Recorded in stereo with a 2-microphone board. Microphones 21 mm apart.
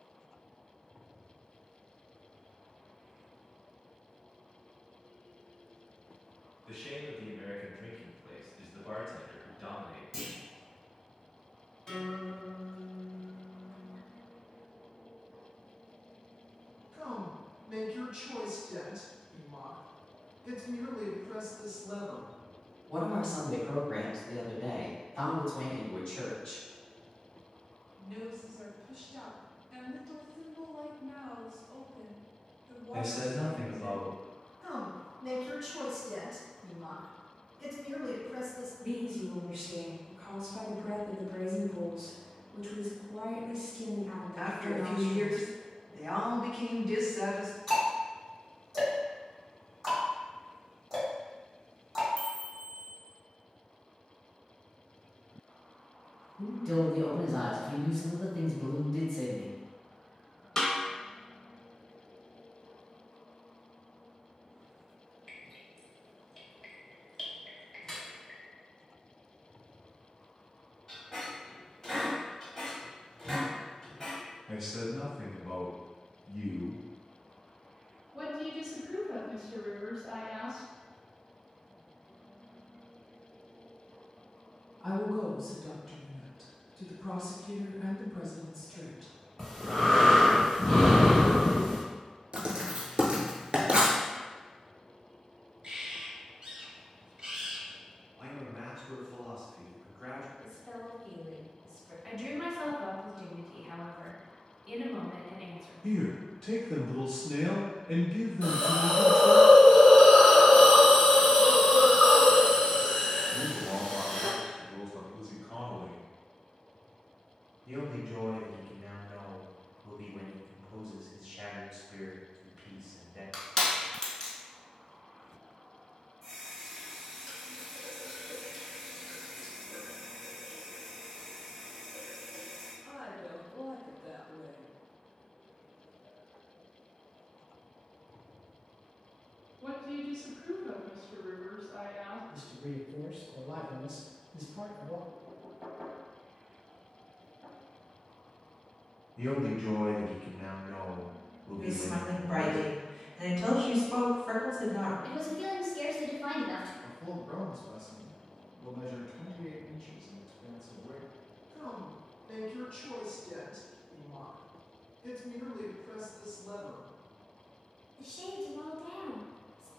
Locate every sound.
6.7 s a man speaking: 15° left (ahead or behind), 1.1 m
10.1 s a clunk: 10° right (ahead or behind), 1.4 m
11.9 s a guitar: 30° left (ahead or behind), 1.4 m
16.9 s a woman speaking: 35° right (ahead or behind), 1.1 m
22.9 s a woman speaking: 45° left (ahead or behind), 1.5 m
28.0 s a woman speaking: 10° left (ahead or behind), 1.3 m
32.9 s a man speaking: 5° left (ahead or behind), 1.1 m
34.6 s a woman speaking: centre (ahead or behind), 1.8 m
38.8 s a woman speaking: 25° right (ahead or behind), 1.4 m
44.4 s a woman speaking: 5° left (ahead or behind), 1.6 m
47.7 s ticking: 15° left (ahead or behind), 1.1 m
52.2 s a chime: 70° right (ahead or behind), 0.6 m
56.4 s a man speaking: 15° left (ahead or behind), 1.0 m
60.6 s a snare drum: 30° left (ahead or behind), 0.8 m
65.3 s dripping: 15° left (ahead or behind), 0.7 m
67.8 s dripping: 15° left (ahead or behind), 0.7 m
70.9 s a squeak: 15° left (ahead or behind), 1.1 m
74.5 s a man speaking: 10° left (ahead or behind), 1.2 m
78.1 s a woman speaking: 15° right (ahead or behind), 1.2 m
84.8 s a woman speaking: centre (ahead or behind), 1.5 m
89.4 s breathing: 20° left (ahead or behind), 1.0 m
92.3 s writing: 70° right (ahead or behind), 0.6 m
95.6 s a bird: 35° right (ahead or behind), 0.5 m
98.2 s a man speaking: 10° left (ahead or behind), 1.0 m
100.4 s a woman speaking: 30° left (ahead or behind), 1.5 m
102.0 s a woman speaking: 15° right (ahead or behind), 0.9 m
105.8 s a man speaking: 30° left (ahead or behind), 1.0 m
108.4 s a hiss: 75° left (ahead or behind), 0.9 m
113.3 s a man speaking: 5° left (ahead or behind), 1.2 m
117.7 s a man speaking: 5° right (ahead or behind), 1.1 m
123.3 s crushing: 30° left (ahead or behind), 0.6 m
126.2 s a running tap: 10° left (ahead or behind), 1.2 m
132.8 s a woman speaking: 30° right (ahead or behind), 1.4 m
139.6 s a woman speaking: 35° left (ahead or behind), 1.4 m
142.3 s a man speaking: 35° right (ahead or behind), 1.5 m
145.1 s knocking: 10° left (ahead or behind), 1.2 m
149.2 s a man speaking: 35° left (ahead or behind), 1.9 m
151.6 s a woman speaking: 15° right (ahead or behind), 1.6 m
155.0 s a woman speaking: 35° left (ahead or behind), 1.1 m
156.8 s a man speaking: 25° left (ahead or behind), 1.0 m
161.5 s a woman speaking: 45° left (ahead or behind), 1.3 m
168.0 s a woman speaking: 30° left (ahead or behind), 1.0 m